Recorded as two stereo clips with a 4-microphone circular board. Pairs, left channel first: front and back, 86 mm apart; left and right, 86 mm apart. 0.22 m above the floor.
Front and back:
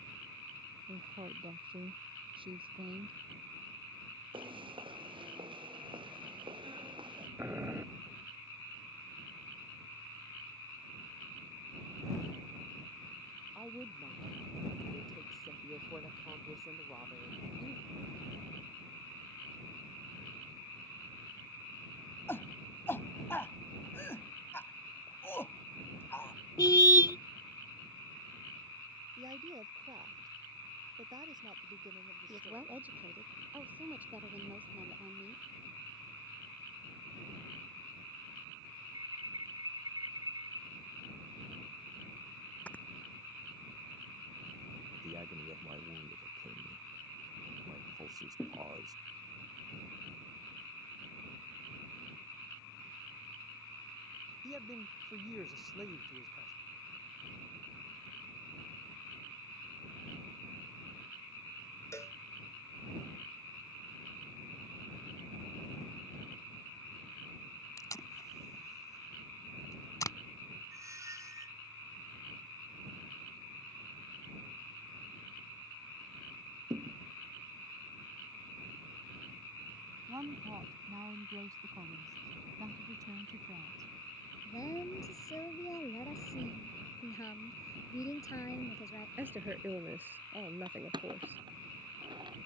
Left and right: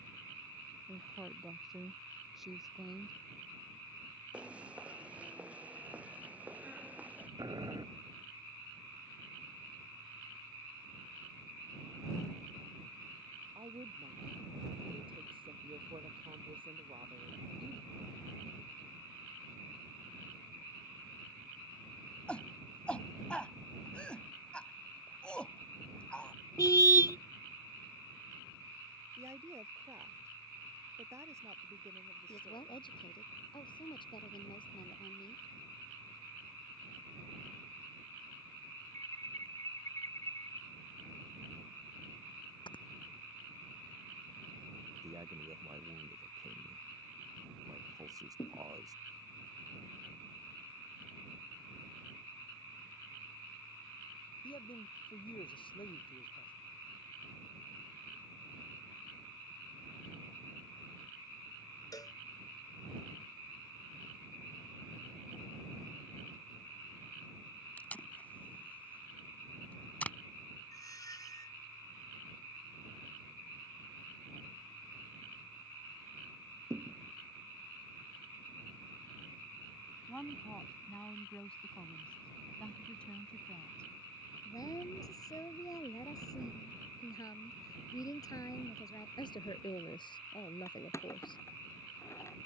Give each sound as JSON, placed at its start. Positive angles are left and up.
{"t": 0.9, "sound": "a woman speaking", "azimuth_deg": -175}
{"t": 4.3, "sound": "footsteps", "azimuth_deg": -165}
{"t": 7.4, "sound": "boiling", "azimuth_deg": -120}
{"t": 13.6, "sound": "a woman speaking", "azimuth_deg": -90}
{"t": 22.3, "sound": "a shout", "azimuth_deg": 30}
{"t": 26.6, "sound": "a car horn", "azimuth_deg": 45}
{"t": 29.2, "sound": "a woman speaking", "azimuth_deg": -145}
{"t": 32.3, "sound": "a woman speaking", "azimuth_deg": 110}
{"t": 38.9, "sound": "an alarm", "azimuth_deg": 140}
{"t": 42.7, "sound": "snoring", "azimuth_deg": 75}
{"t": 44.9, "sound": "a man speaking", "azimuth_deg": -135}
{"t": 48.4, "sound": "a thud", "azimuth_deg": 80}
{"t": 54.4, "sound": "a man speaking", "azimuth_deg": 90}
{"t": 61.9, "sound": "a cowbell", "azimuth_deg": 55}
{"t": 67.8, "sound": "tape being pulled", "azimuth_deg": 25}
{"t": 70.7, "sound": "a squeak", "azimuth_deg": 130}
{"t": 76.7, "sound": "a thud", "azimuth_deg": -145}
{"t": 80.1, "sound": "a woman speaking", "azimuth_deg": 160}
{"t": 84.5, "sound": "a woman speaking", "azimuth_deg": 50}
{"t": 89.2, "sound": "a woman speaking", "azimuth_deg": 115}
{"t": 90.7, "sound": "crushing", "azimuth_deg": 150}